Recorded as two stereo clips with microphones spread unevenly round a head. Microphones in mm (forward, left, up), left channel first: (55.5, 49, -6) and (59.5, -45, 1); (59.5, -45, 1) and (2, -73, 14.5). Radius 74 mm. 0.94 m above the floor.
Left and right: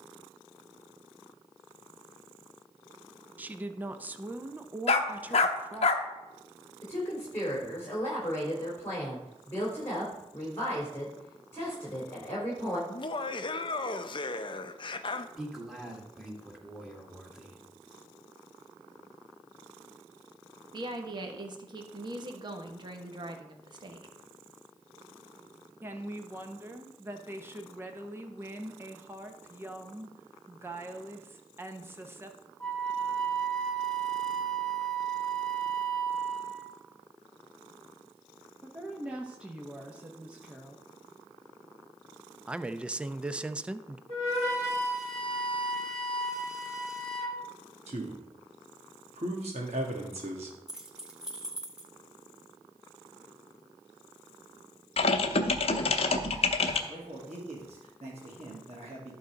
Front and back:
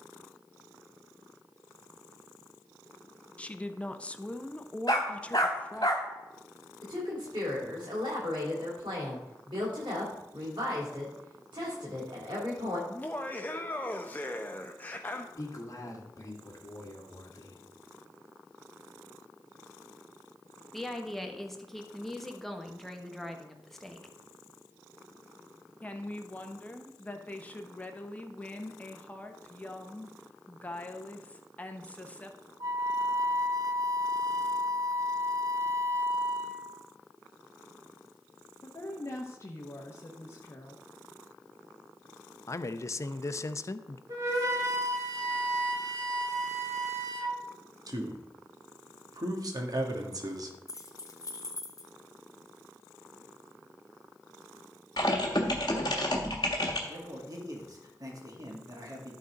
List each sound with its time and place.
3.4 s a woman speaking: 20° right, 0.7 m
4.9 s a dog barking: 95° left, 0.8 m
6.8 s a woman speaking: 165° left, 3 m
12.9 s laughter: 85° left, 0.6 m
15.4 s a man speaking: straight ahead, 2.5 m
20.7 s a woman speaking: 55° right, 1.3 m
25.8 s a woman speaking: 25° right, 1.0 m
32.6 s a flute: 170° left, 0.5 m
38.6 s a woman speaking: 10° right, 1.1 m
42.5 s a man speaking: 5° right, 0.6 m
44.1 s a flute: 125° right, 2.5 m
47.9 s a man speaking: 130° right, 1.5 m
50.7 s keys jangling: 5° right, 1.5 m
55.0 s typing on a keyboard: 90° left, 0.7 m
56.9 s a man speaking: 125° right, 2 m